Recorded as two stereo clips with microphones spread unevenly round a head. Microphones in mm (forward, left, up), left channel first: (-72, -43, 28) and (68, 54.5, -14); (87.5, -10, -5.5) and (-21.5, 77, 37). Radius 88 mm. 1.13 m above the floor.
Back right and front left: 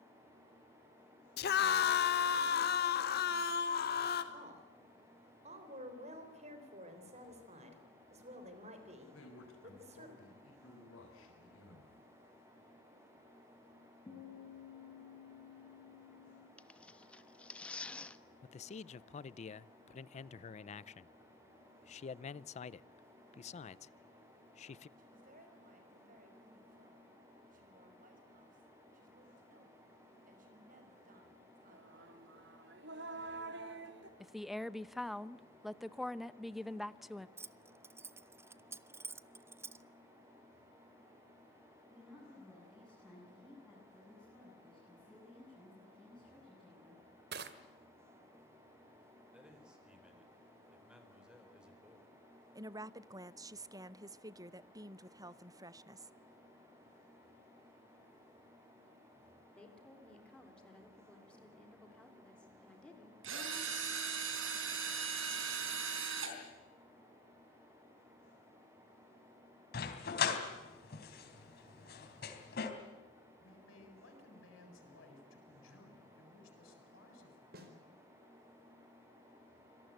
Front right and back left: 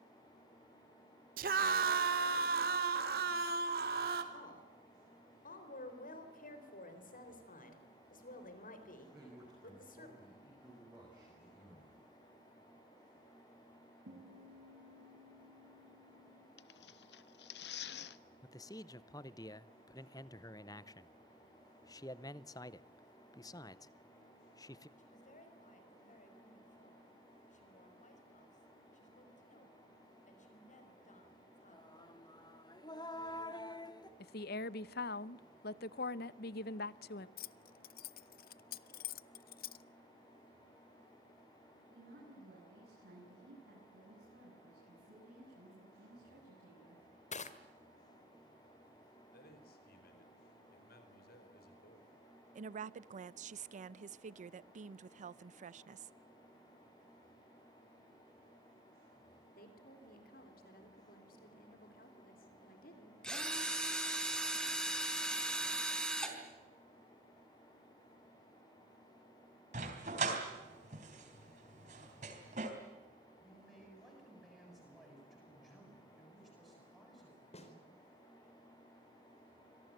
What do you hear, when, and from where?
1.4 s a scream: straight behind, 1.2 m
4.3 s a woman speaking: 20° right, 3.5 m
9.1 s a man speaking: 135° right, 5 m
14.1 s a guitar: 140° left, 7.5 m
16.6 s tearing paper: 65° right, 0.8 m
18.4 s a man speaking: 90° right, 0.6 m
25.0 s a woman speaking: 10° right, 5.5 m
31.7 s singing: 20° left, 2.5 m
34.2 s a woman speaking: 55° right, 0.7 m
37.4 s keys jangling: 40° right, 0.5 m
41.9 s a woman speaking: 130° left, 8.5 m
47.3 s crushing: straight ahead, 1.7 m
49.3 s a man speaking: 50° right, 4 m
52.5 s a woman speaking: 105° left, 0.6 m
59.5 s a woman speaking: 60° right, 3.5 m
63.2 s a drill: 50° left, 4.5 m
69.7 s a dog barking: 170° right, 3.5 m
73.4 s a man speaking: 130° right, 8 m
77.5 s a snare drum: straight ahead, 4.5 m